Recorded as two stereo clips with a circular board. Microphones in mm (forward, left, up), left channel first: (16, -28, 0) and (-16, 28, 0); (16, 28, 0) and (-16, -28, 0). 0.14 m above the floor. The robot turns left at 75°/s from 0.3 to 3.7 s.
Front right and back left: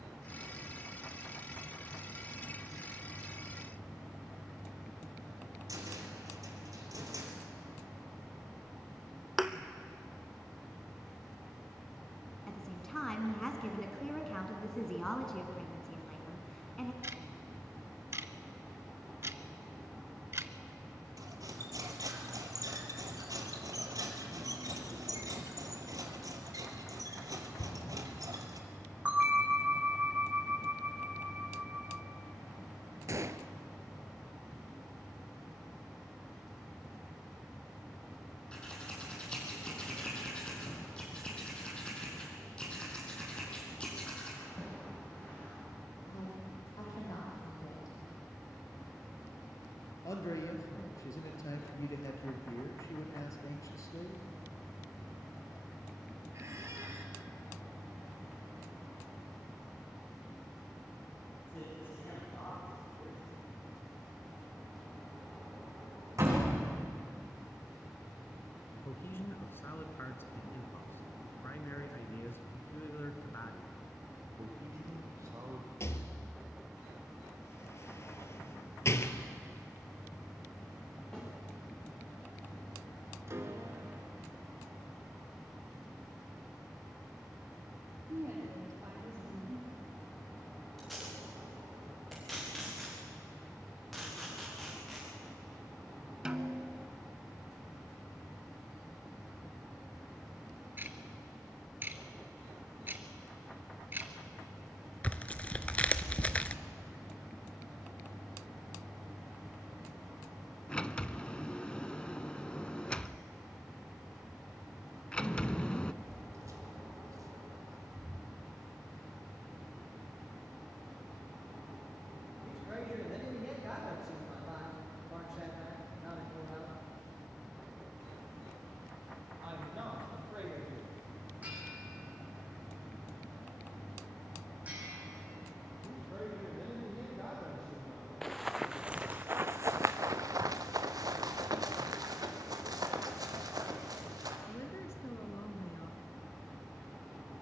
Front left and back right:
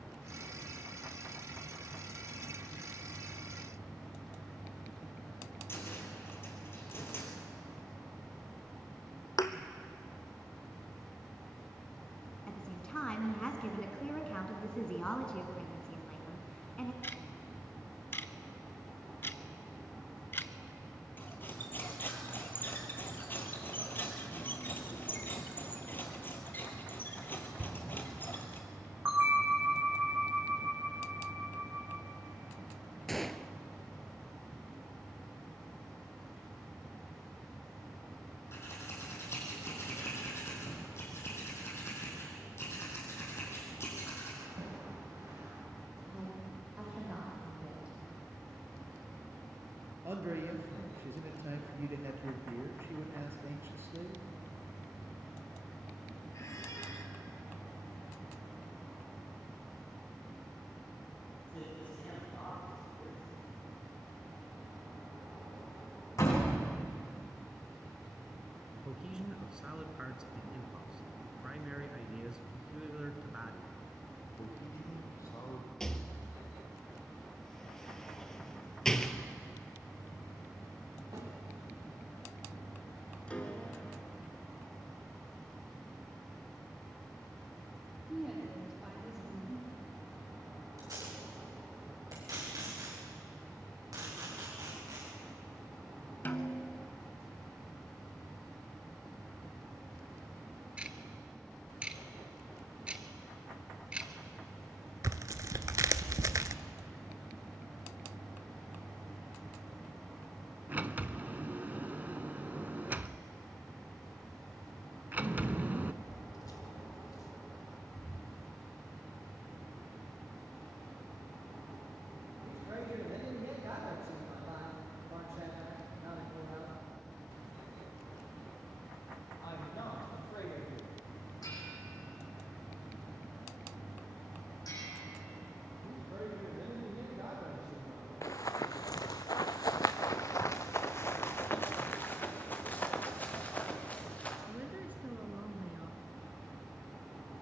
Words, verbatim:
At the same time, he has given a clear account of the physiology of pregnancy and labor, and Andrea French, isn't it time for you to have your beer? She would ask anxiously. Cohesion of solid parts and impulse. Primary ideas peculiar to body. Cohesion of solid parts.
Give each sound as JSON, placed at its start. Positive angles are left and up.
{"t": 5.7, "sound": "a cupboard door", "azimuth_deg": 110, "distance_m": 3.0}
{"t": 9.4, "sound": "a thud", "azimuth_deg": 35, "distance_m": 1.0}
{"t": 12.5, "sound": "a woman speaking", "azimuth_deg": 10, "distance_m": 1.5}
{"t": 17.0, "sound": "ticking", "azimuth_deg": 100, "distance_m": 0.6}
{"t": 21.2, "sound": "cutlery clinking", "azimuth_deg": 115, "distance_m": 2.0}
{"t": 27.6, "sound": "an explosion", "azimuth_deg": -50, "distance_m": 1.2}
{"t": 29.1, "sound": "a bell", "azimuth_deg": -170, "distance_m": 3.5}
{"t": 33.1, "sound": "a gunshot", "azimuth_deg": 145, "distance_m": 0.7}
{"t": 38.5, "sound": "scissors", "azimuth_deg": 15, "distance_m": 4.5}
{"t": 44.4, "sound": "a splash", "azimuth_deg": -120, "distance_m": 9.5}
{"t": 46.0, "sound": "a woman speaking", "azimuth_deg": -45, "distance_m": 4.5}
{"t": 50.0, "sound": "a man speaking", "azimuth_deg": -75, "distance_m": 3.0}
{"t": 56.3, "sound": "a squeak", "azimuth_deg": 90, "distance_m": 2.5}
{"t": 61.5, "sound": "a man speaking", "azimuth_deg": -10, "distance_m": 9.5}
{"t": 66.2, "sound": "a door slam", "azimuth_deg": 85, "distance_m": 7.0}
{"t": 68.8, "sound": "a man speaking", "azimuth_deg": -50, "distance_m": 1.6}
{"t": 74.4, "sound": "a man speaking", "azimuth_deg": 90, "distance_m": 5.0}
{"t": 75.8, "sound": "a rattle", "azimuth_deg": -20, "distance_m": 1.2}
{"t": 81.1, "sound": "a snare drum", "azimuth_deg": -140, "distance_m": 9.5}
{"t": 83.3, "sound": "a piano", "azimuth_deg": 125, "distance_m": 1.6}
{"t": 88.1, "sound": "a woman speaking", "azimuth_deg": 160, "distance_m": 5.5}
{"t": 90.8, "sound": "tape being pulled", "azimuth_deg": -150, "distance_m": 8.0}
{"t": 96.2, "sound": "a snare drum", "azimuth_deg": 60, "distance_m": 1.3}
{"t": 100.8, "sound": "ticking", "azimuth_deg": 170, "distance_m": 1.2}
{"t": 105.0, "sound": "tearing paper", "azimuth_deg": -125, "distance_m": 0.6}
{"t": 110.7, "sound": "a sliding door", "azimuth_deg": -115, "distance_m": 0.5}
{"t": 116.0, "sound": "footsteps", "azimuth_deg": 80, "distance_m": 3.5}
{"t": 122.4, "sound": "a man speaking", "azimuth_deg": -155, "distance_m": 8.5}
{"t": 129.4, "sound": "a woman speaking", "azimuth_deg": 50, "distance_m": 5.5}
{"t": 131.4, "sound": "a bell", "azimuth_deg": 55, "distance_m": 7.0}
{"t": 135.8, "sound": "a man speaking", "azimuth_deg": -145, "distance_m": 5.0}
{"t": 138.2, "sound": "running footsteps", "azimuth_deg": 25, "distance_m": 0.9}
{"t": 144.5, "sound": "a woman speaking", "azimuth_deg": -70, "distance_m": 1.9}